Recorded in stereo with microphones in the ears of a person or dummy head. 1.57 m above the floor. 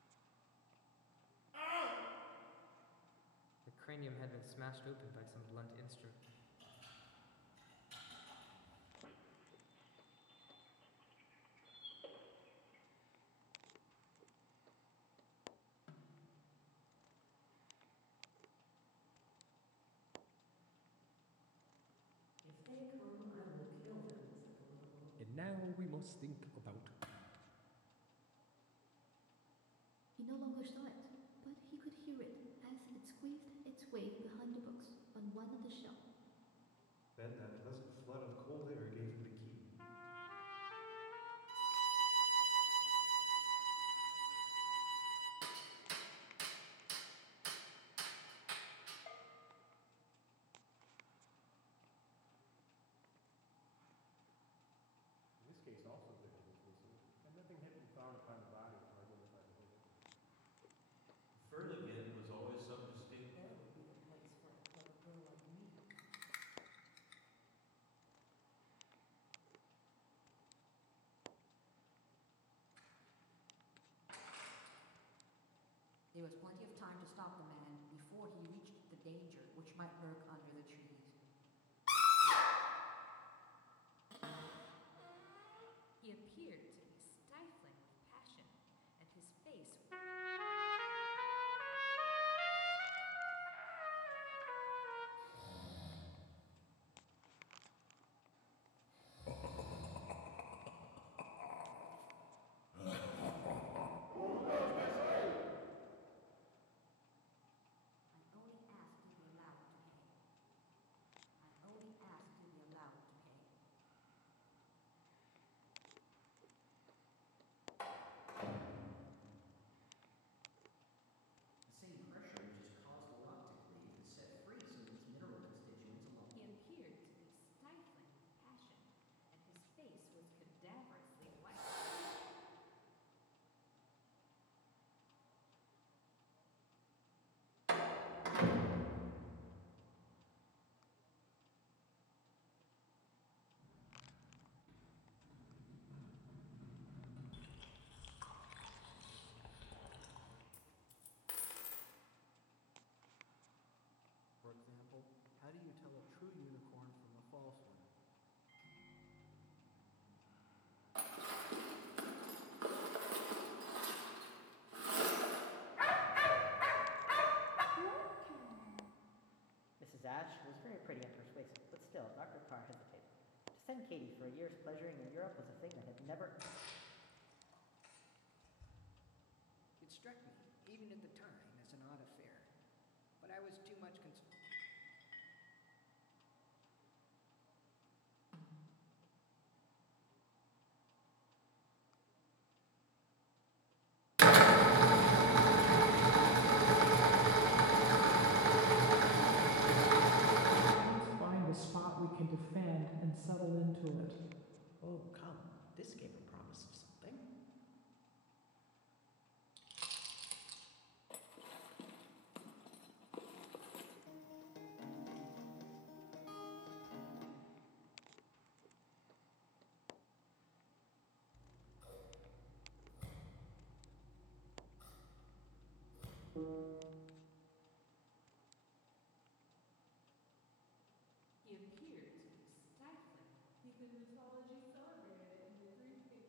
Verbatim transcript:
The cranium had been smashed open by some blunt instrument. If they come, I will kill them, said the little boy. And now we must think about... He no longer saw it, but he could hear it as it squeezed its way behind the books on one of the shelves. Then that pleasant flood of cold air gave him the key. This case also been inconclusive, and nothing had been found upon the body or identified the victim. Ferligan was always some distinct. That would be the place for a clever girl like me. There was plenty of time to stop the man before he reached the danger which might lurk under the trees. He appeared to be stifling with passion, and his face... The same pressure just caused the rock to cleave and set free some of its mineral constituents along. He appeared to be stifling with passion, and his face was cadaverously white. For example, how do you tell a true unicorn from a false one? Missus Ashe was very pretty and persuasive, but still, Doctor Carr hesitated. To send Katie for a year's pleasuring in Europe was a thing that had never... It struck me, even at the time, as an odd affair. But I was too much concerned. Let's find a spot we can defend and settle into it. Oh, come. This gave a promise of something. He appeared to be stifling. He's in mythology celebrated in the three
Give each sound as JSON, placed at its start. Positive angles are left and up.
{"t": 1.5, "sound": "a scream", "side_deg": -30, "distance_m": 3.0}
{"t": 3.7, "sound": "a man speaking", "side_deg": 65, "distance_m": 0.8}
{"t": 6.2, "sound": "typing on a keyboard", "side_deg": -35, "distance_m": 4.5}
{"t": 9.0, "sound": "a squeak", "side_deg": -10, "distance_m": 1.0}
{"t": 15.9, "sound": "a snare drum", "side_deg": 55, "distance_m": 0.7}
{"t": 22.4, "sound": "a woman speaking", "side_deg": -45, "distance_m": 4.0}
{"t": 25.2, "sound": "a man speaking", "side_deg": -40, "distance_m": 0.6}
{"t": 27.0, "sound": "a clap", "side_deg": -20, "distance_m": 0.7}
{"t": 30.2, "sound": "a woman speaking", "side_deg": -50, "distance_m": 0.7}
{"t": 37.2, "sound": "a man speaking", "side_deg": 15, "distance_m": 1.8}
{"t": 39.8, "sound": "a trumpet", "side_deg": 10, "distance_m": 0.7}
{"t": 41.5, "sound": "a violin", "side_deg": -70, "distance_m": 0.8}
{"t": 45.4, "sound": "hammering", "side_deg": -70, "distance_m": 0.7}
{"t": 49.1, "sound": "a bell", "side_deg": 30, "distance_m": 1.7}
{"t": 55.4, "sound": "a man speaking", "side_deg": -30, "distance_m": 1.1}
{"t": 61.3, "sound": "a man speaking", "side_deg": -65, "distance_m": 3.0}
{"t": 63.4, "sound": "a woman speaking", "side_deg": 25, "distance_m": 1.5}
{"t": 65.9, "sound": "a rattle", "side_deg": 55, "distance_m": 0.7}
{"t": 72.8, "sound": "crushing", "side_deg": -65, "distance_m": 2.5}
{"t": 76.1, "sound": "a woman speaking", "side_deg": -70, "distance_m": 1.1}
{"t": 81.9, "sound": "a scream", "side_deg": 55, "distance_m": 0.9}
{"t": 84.1, "sound": "a cupboard door", "side_deg": -15, "distance_m": 1.0}
{"t": 86.0, "sound": "a woman speaking", "side_deg": 60, "distance_m": 1.0}
{"t": 89.9, "sound": "a trumpet", "side_deg": -5, "distance_m": 0.7}
{"t": 95.2, "sound": "snoring", "side_deg": 10, "distance_m": 2.0}
{"t": 99.3, "sound": "laughter", "side_deg": 55, "distance_m": 0.5}
{"t": 104.1, "sound": "a shout", "side_deg": -40, "distance_m": 1.7}
{"t": 108.1, "sound": "a woman speaking", "side_deg": -75, "distance_m": 1.8}
{"t": 111.4, "sound": "a woman speaking", "side_deg": -80, "distance_m": 1.3}
{"t": 117.8, "sound": "a door slam", "side_deg": 10, "distance_m": 1.7}
{"t": 121.7, "sound": "a man speaking", "side_deg": -60, "distance_m": 1.8}
{"t": 126.3, "sound": "a woman speaking", "side_deg": 15, "distance_m": 1.1}
{"t": 131.2, "sound": "a hiss", "side_deg": -75, "distance_m": 4.0}
{"t": 137.7, "sound": "a door slam", "side_deg": -60, "distance_m": 1.3}
{"t": 143.6, "sound": "cutlery clinking", "side_deg": -40, "distance_m": 2.5}
{"t": 147.3, "sound": "chewing", "side_deg": 55, "distance_m": 1.1}
{"t": 150.5, "sound": "a dropped coin", "side_deg": 25, "distance_m": 1.3}
{"t": 154.4, "sound": "a man speaking", "side_deg": 75, "distance_m": 0.8}
{"t": 158.5, "sound": "a microwave", "side_deg": -50, "distance_m": 2.0}
{"t": 160.9, "sound": "dishes clattering", "side_deg": -65, "distance_m": 1.3}
{"t": 165.8, "sound": "a dog barking", "side_deg": 10, "distance_m": 1.7}
{"t": 167.8, "sound": "a child speaking", "side_deg": -25, "distance_m": 0.6}
{"t": 169.8, "sound": "a man speaking", "side_deg": 25, "distance_m": 0.7}
{"t": 176.4, "sound": "a splash", "side_deg": 30, "distance_m": 1.3}
{"t": 179.8, "sound": "a man speaking", "side_deg": 50, "distance_m": 0.8}
{"t": 184.3, "sound": "a clink", "side_deg": 15, "distance_m": 0.7}
{"t": 188.3, "sound": "a snare drum", "side_deg": -10, "distance_m": 1.1}
{"t": 194.2, "sound": "a drill", "side_deg": -70, "distance_m": 1.1}
{"t": 200.8, "sound": "a woman speaking", "side_deg": -65, "distance_m": 0.8}
{"t": 204.8, "sound": "a woman speaking", "side_deg": 40, "distance_m": 1.1}
{"t": 209.6, "sound": "a pop", "side_deg": -55, "distance_m": 0.8}
{"t": 211.1, "sound": "dishes clattering", "side_deg": 30, "distance_m": 0.6}
{"t": 214.1, "sound": "a guitar", "side_deg": 55, "distance_m": 0.9}
{"t": 216.3, "sound": "a guitar", "side_deg": -5, "distance_m": 1.6}
{"t": 221.3, "sound": "scissors", "side_deg": 10, "distance_m": 3.0}
{"t": 226.3, "sound": "a piano", "side_deg": -50, "distance_m": 0.8}
{"t": 231.4, "sound": "a woman speaking", "side_deg": 25, "distance_m": 1.4}
{"t": 233.6, "sound": "a woman speaking", "side_deg": -40, "distance_m": 2.5}